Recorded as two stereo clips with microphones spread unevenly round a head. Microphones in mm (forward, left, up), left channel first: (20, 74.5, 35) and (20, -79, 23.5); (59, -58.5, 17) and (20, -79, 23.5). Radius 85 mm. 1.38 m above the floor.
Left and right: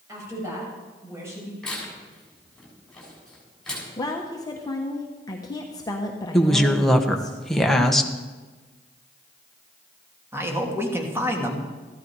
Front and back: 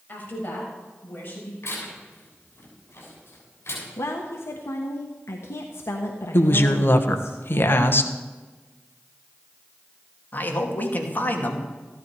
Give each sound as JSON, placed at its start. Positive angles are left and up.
{"t": 0.1, "sound": "a woman speaking", "azimuth_deg": -20, "distance_m": 7.0}
{"t": 1.6, "sound": "tearing paper", "azimuth_deg": 5, "distance_m": 7.0}
{"t": 4.0, "sound": "a woman speaking", "azimuth_deg": 25, "distance_m": 1.2}
{"t": 6.3, "sound": "a woman speaking", "azimuth_deg": 0, "distance_m": 1.4}
{"t": 10.3, "sound": "a man speaking", "azimuth_deg": -15, "distance_m": 2.5}